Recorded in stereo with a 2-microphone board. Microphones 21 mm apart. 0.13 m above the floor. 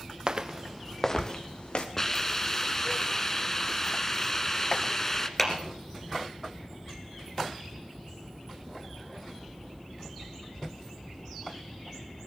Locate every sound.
0.3 s footsteps: 45° right (ahead or behind), 1.2 m; by 1.9 s 50° left (ahead or behind), 1.7 m
2.0 s a hiss: 20° left (ahead or behind), 1.1 m
5.4 s a clap: 10° left (ahead or behind), 1.9 m